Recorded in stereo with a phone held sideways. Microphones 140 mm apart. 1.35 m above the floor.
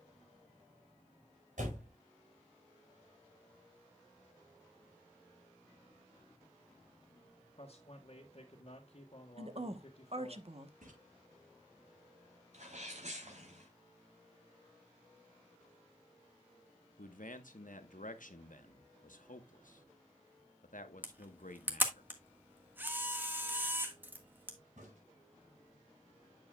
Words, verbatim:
Consequently, they could not keep on longer and, oh, than fifty-four. Archibald. To advance in that direction, then, was hopeless, but that was no great matter.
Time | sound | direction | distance
1.6 | a door slam | 70° right (ahead or behind) | 3.5 m
7.6 | a man speaking | 45° left (ahead or behind) | 1.4 m
9.4 | a woman speaking | 50° right (ahead or behind) | 1.0 m
10.8 | a splash | 80° right | 6.5 m
12.5 | a sneeze | 60° right (ahead or behind) | 3.5 m
17.0 | a man speaking | 80° left | 1.1 m
21.0 | a camera shutter | 15° right (ahead or behind) | 1.5 m
24.8 | a crack | 70° right (ahead or behind) | 4.5 m